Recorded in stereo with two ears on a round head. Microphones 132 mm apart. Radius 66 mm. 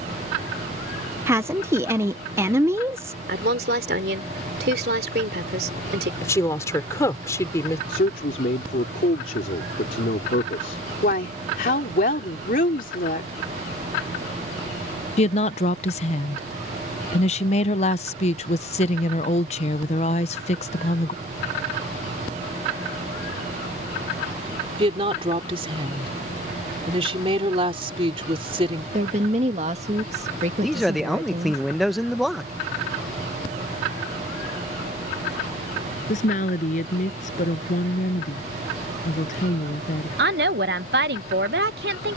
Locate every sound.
1.3 s a woman speaking: 20° right (ahead or behind)
3.3 s a woman speaking: 75° right (ahead or behind)
6.2 s a woman speaking: 20° left (ahead or behind)
7.9 s a man speaking: 60° left (ahead or behind)
11.0 s a woman speaking: 60° left (ahead or behind)
15.2 s a woman speaking: 45° left (ahead or behind)
24.8 s a woman speaking: 40° right (ahead or behind)
28.9 s a woman speaking: 50° right (ahead or behind)
30.6 s a man speaking: centre (ahead or behind)
36.1 s a woman speaking: 55° left (ahead or behind)
40.2 s a woman speaking: 80° right